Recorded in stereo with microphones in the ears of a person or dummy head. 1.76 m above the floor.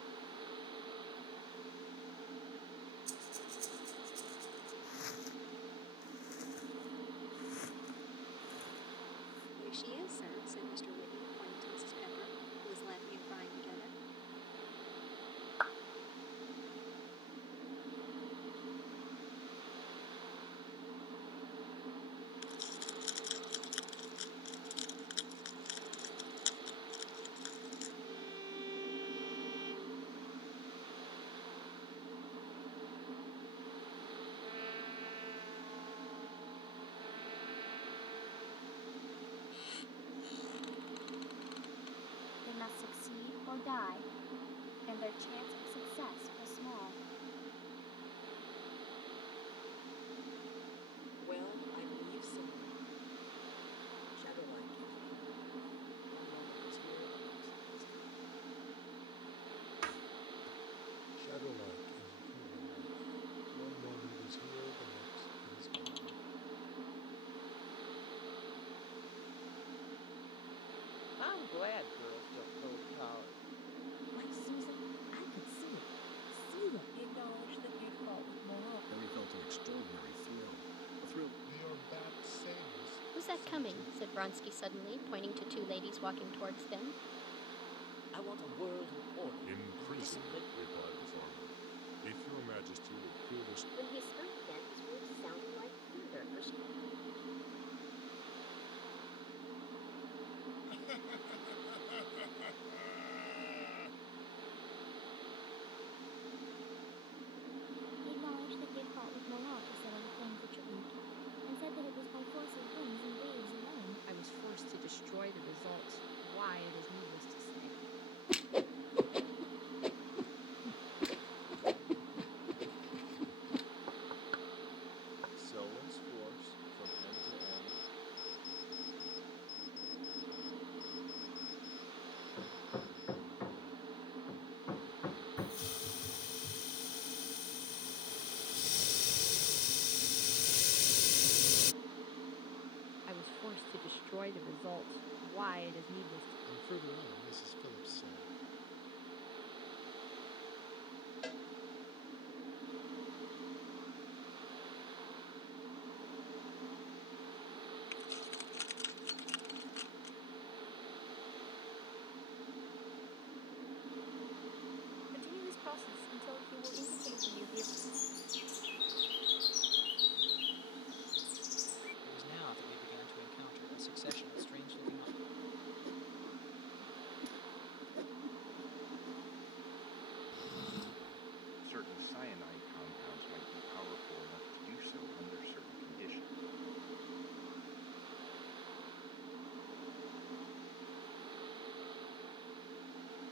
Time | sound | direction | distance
3.1 | breathing | 40° right (ahead or behind) | ?
4.8 | footsteps | 65° left (ahead or behind) | ?
9.6 | a woman speaking | 10° left (ahead or behind) | ?
15.6 | a clap | 5° right (ahead or behind) | ?
22.4 | keys jangling | 85° left | ?
28.0 | a violin | 20° right (ahead or behind) | ?
34.4 | a trumpet | 25° right (ahead or behind) | ?
39.5 | a squeak | 30° left (ahead or behind) | ?
42.5 | a woman speaking | 15° left (ahead or behind) | ?
51.2 | a woman speaking | 55° left (ahead or behind) | ?
54.2 | a man speaking | 70° left (ahead or behind) | ?
59.8 | a door slam | 60° right (ahead or behind) | ?
61.2 | a man speaking | 25° left (ahead or behind) | ?
65.7 | a dropped coin | 30° left (ahead or behind) | ?
71.2 | a woman speaking | 30° left (ahead or behind) | ?
74.2 | a woman speaking | 55° left (ahead or behind) | ?
77.0 | a woman speaking | 45° left (ahead or behind) | ?
78.9 | a man speaking | 70° right (ahead or behind) | ?
81.5 | a man speaking | 35° left (ahead or behind) | ?
83.2 | a woman speaking | centre (ahead or behind) | ?
88.1 | a man speaking | 10° left (ahead or behind) | ?
89.4 | a man speaking | 65° right (ahead or behind) | ?
93.8 | a woman speaking | 5° left (ahead or behind) | ?
100.7 | laughter | 55° left (ahead or behind) | ?
108.0 | a woman speaking | 35° right (ahead or behind) | ?
114.1 | a woman speaking | 60° right (ahead or behind) | ?
118.3 | a whoosh | centre (ahead or behind) | ?
123.9 | knocking | 25° right (ahead or behind) | ?
125.4 | a man speaking | 15° right (ahead or behind) | ?
126.8 | an alarm clock | 50° left (ahead or behind) | ?
132.4 | hammering | 15° left (ahead or behind) | ?
135.4 | a hiss | 65° left (ahead or behind) | ?
143.1 | a woman speaking | 15° right (ahead or behind) | ?
146.5 | a man speaking | 45° left (ahead or behind) | ?
151.2 | a cowbell | 5° left (ahead or behind) | ?
157.9 | keys jangling | 15° left (ahead or behind) | ?
165.1 | a woman speaking | 10° right (ahead or behind) | ?
166.6 | a bird | 85° left | ?
172.1 | a man speaking | 55° left (ahead or behind) | ?
174.1 | a whoosh | 70° right (ahead or behind) | ?
180.3 | a drawer | 25° left (ahead or behind) | ?
181.6 | a man speaking | 15° right (ahead or behind) | ?